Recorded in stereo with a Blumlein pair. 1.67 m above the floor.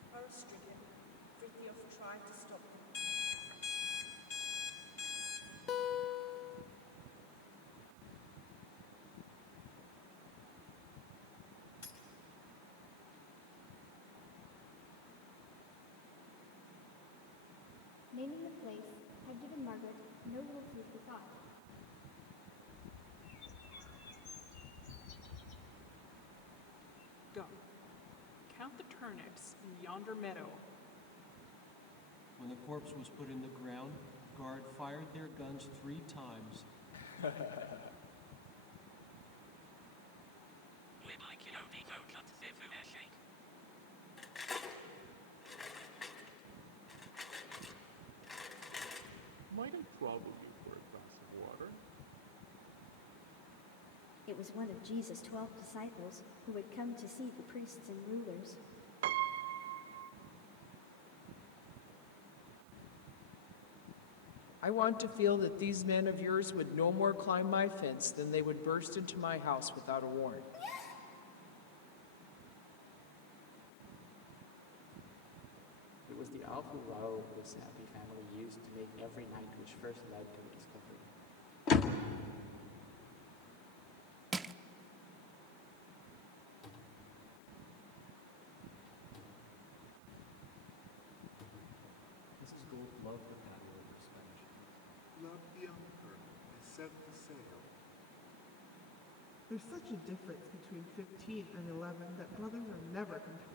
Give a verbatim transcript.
Horror-stricken, Frithiof tried to stop them. Naming the place had given Margaret no little food for thought. Go. Count the turnips in yonder meadow. When the corpse was put in the ground, guard fired their guns three times. Might have probably for a glass of water. It was one of Jesus' twelve disciples who had come to see the priests and rulers. I want to feel that these men of yours would no more climb my fence than they would burst into my house without a warrant. It was the awful row this happy family used to make every night which first led to its discovery. Missus Gould loved the patio over Spanish. Loved the anchor and set the sail. There's such a difference between fifteen and eleven that brothers are never compared.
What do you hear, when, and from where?
0.1 s a woman speaking: 70° left, 5 m
2.9 s an alarm clock: 60° left, 4.5 m
5.7 s a guitar: 20° left, 0.8 m
11.8 s a dropped coin: 60° left, 4.5 m
18.1 s a woman speaking: 50° left, 2.5 m
22.7 s a bird: 50° left, 2 m
27.3 s a woman speaking: 25° left, 1.7 m
32.4 s a man speaking: 10° left, 2 m
36.9 s laughter: 65° left, 1.0 m
41.0 s whispering: 5° right, 0.8 m
44.2 s cutlery clinking: 15° left, 3 m
49.5 s a man speaking: 65° right, 0.5 m
54.3 s a woman speaking: 35° left, 1.4 m
59.0 s a piano: 55° right, 0.5 m
64.6 s a woman speaking: 60° left, 1.1 m
70.5 s a gasp: 40° left, 3.5 m
76.1 s a man speaking: 40° left, 3 m
81.7 s a door slam: 40° left, 1.9 m
84.3 s crushing: 15° right, 0.5 m
86.6 s a cupboard door: 35° left, 2.5 m
92.4 s a man speaking: 55° left, 1.9 m
95.2 s a man speaking: 50° left, 3.5 m
99.5 s a woman speaking: 10° left, 2.5 m